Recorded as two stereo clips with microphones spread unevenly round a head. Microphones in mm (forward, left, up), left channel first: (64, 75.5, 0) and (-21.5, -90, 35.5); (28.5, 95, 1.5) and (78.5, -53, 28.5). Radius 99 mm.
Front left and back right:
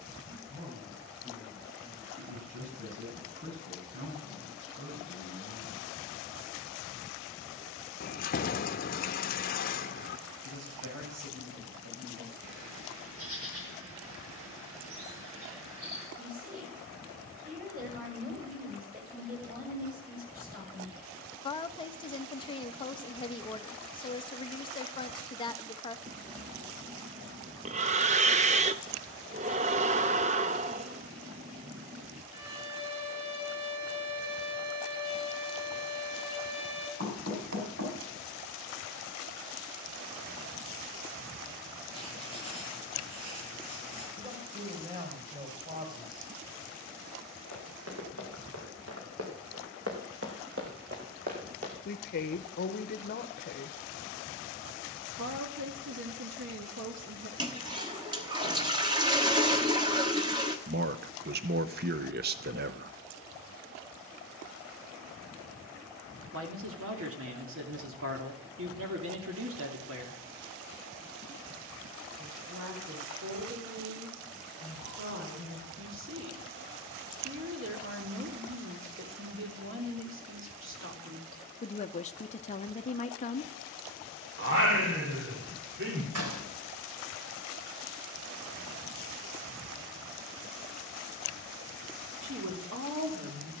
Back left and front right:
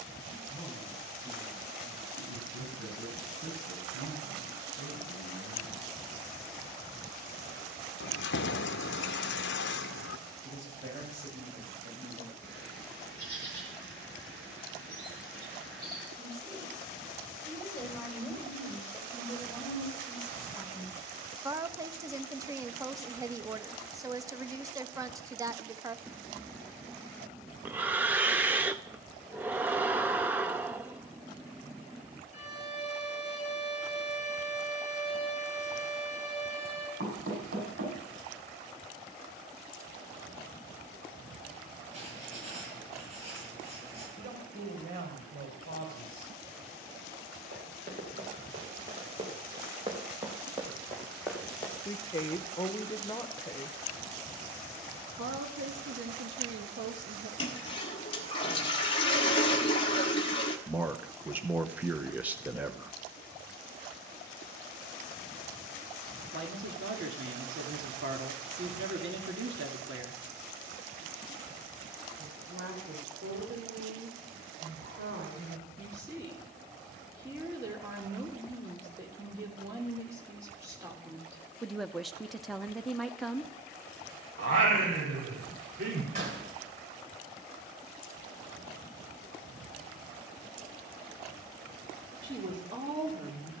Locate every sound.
0.2 s a man speaking: 175° right, 7.5 m
2.2 s a man speaking: 65° right, 8 m
8.0 s keys jangling: 115° left, 0.7 m
10.4 s a man speaking: 125° right, 7.5 m
12.4 s a bird: 115° right, 6.5 m
16.2 s a woman speaking: 165° right, 7 m
21.4 s a woman speaking: straight ahead, 1.3 m
26.1 s breathing: 140° right, 0.5 m
32.3 s a violin: 175° left, 4 m
37.0 s knocking: 110° right, 7 m
41.9 s writing: 130° right, 8.5 m
44.2 s a man speaking: 60° right, 5.5 m
47.5 s running footsteps: 120° right, 6.5 m; by 51.8 s 170° right, 3.5 m
51.9 s a woman speaking: 50° left, 1.0 m
55.2 s a woman speaking: 90° right, 2 m
57.4 s a toilet flushing: 175° left, 1.3 m
60.7 s a man speaking: 160° right, 0.9 m
66.3 s a man speaking: 105° right, 3 m
72.2 s a woman speaking: 90° right, 5.5 m
75.8 s a woman speaking: 150° right, 3 m
81.6 s a woman speaking: 25° left, 0.9 m
84.4 s singing: 90° right, 5 m
86.1 s a door slam: 130° right, 3 m
92.2 s a woman speaking: 140° right, 4 m